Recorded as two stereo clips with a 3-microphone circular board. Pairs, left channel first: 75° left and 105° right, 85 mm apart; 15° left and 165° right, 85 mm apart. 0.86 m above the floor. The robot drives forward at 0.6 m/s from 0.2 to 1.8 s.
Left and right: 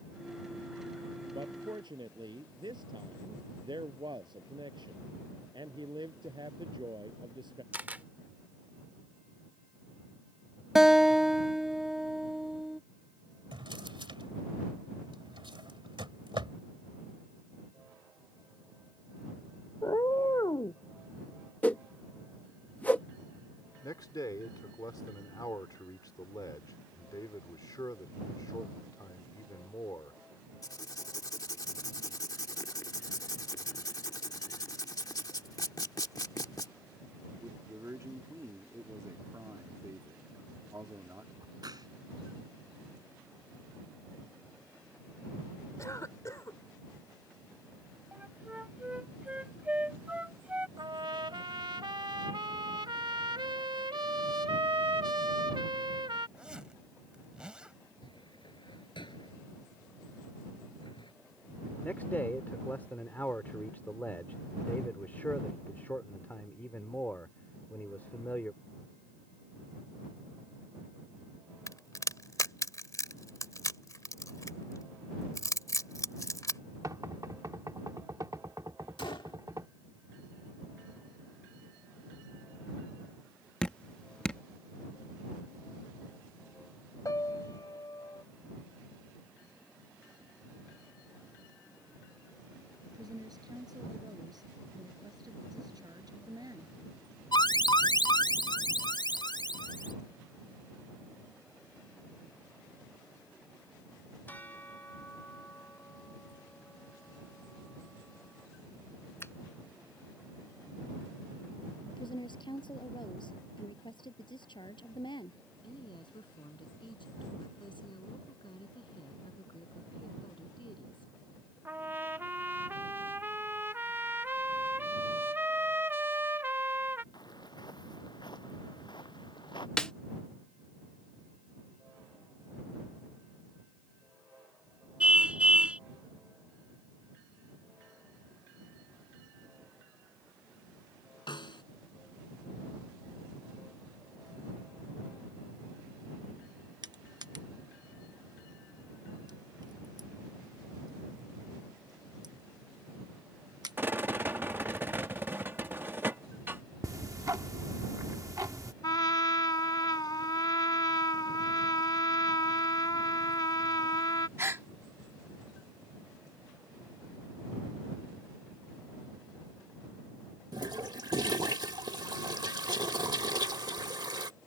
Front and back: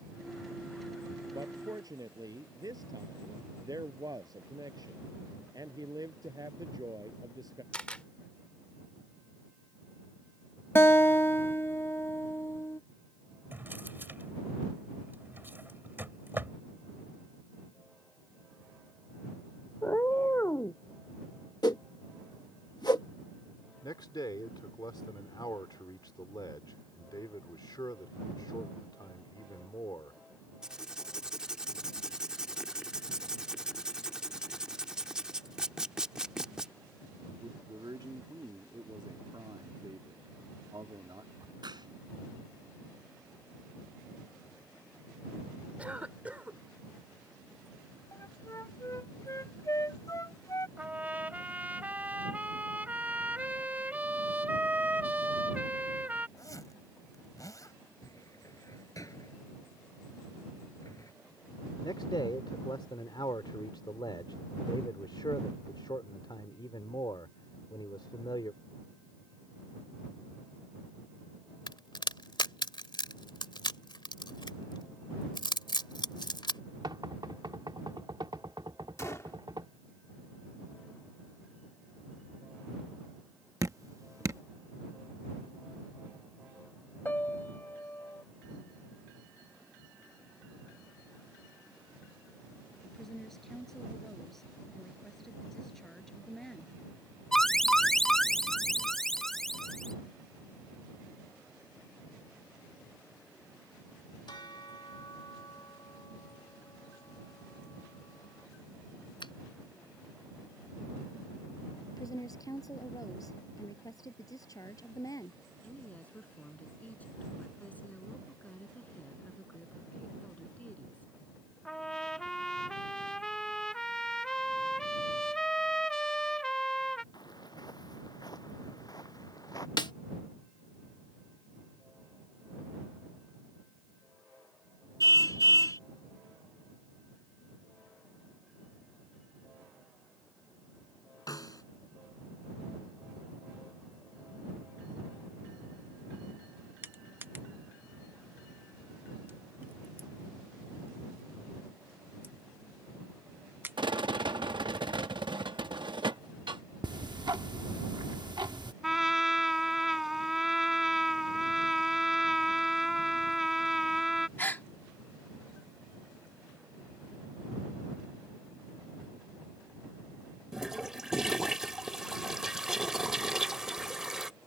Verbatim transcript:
But fortunately, this time, there was a connection, and he lived to have the joy of discovering. Next day, it took less than an hour to reach the ledge, and David was sure that he could shorten the time even more. With the Virgin Queen, it was a prime favorite, although not Next day, it took less than an hour to reach the ledge, and David was sure that he could shorten the time even more when he was familiar. Prisoners' council arose and requested the discharge of the man. Prisoners' council arose and requested the discharge of the man. Elias performed as agent, placing a local gun at the head of a group of pig-headed deities.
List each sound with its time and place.
1.3 s a man speaking: 125° right
7.7 s a camera shutter: 50° right
10.8 s a guitar: 25° right
13.5 s a drawer: 100° right
19.8 s a cat meowing: 65° left
21.6 s a whoosh: 5° left
23.8 s a man speaking: 40° left
30.6 s writing: 115° left
37.4 s a man speaking: 155° right
41.4 s a crack: 140° right
45.8 s a cough: 125° left
48.1 s a flute: 30° right
50.8 s a trumpet: 95° right
56.4 s a zipper: 25° right
58.0 s a cupboard door: 60° left
61.8 s a man speaking: 10° left
71.7 s a crack: 30° left
76.8 s knocking: 145° right
79.0 s a gunshot: 65° left
83.6 s dripping: 150° left
87.0 s a piano: 70° left
92.8 s a woman speaking: 70° right
97.3 s an alarm: 100° left
104.3 s a bell: 10° left
109.2 s a finger snap: 15° left
111.9 s a woman speaking: 55° left
115.6 s a woman speaking: 85° left
121.7 s a trumpet: 60° right
127.1 s footsteps: 45° left; by 129.7 s 55° left
129.8 s a snare drum: 5° right
135.0 s a car horn: 30° right
141.3 s a snare drum: 55° left
146.8 s crushing: 105° right
153.8 s a rattle: 170° right
156.8 s ticking: 150° right
158.8 s a trumpet: 110° left
164.4 s a gasp: 50° right
170.5 s a toilet flushing: 80° right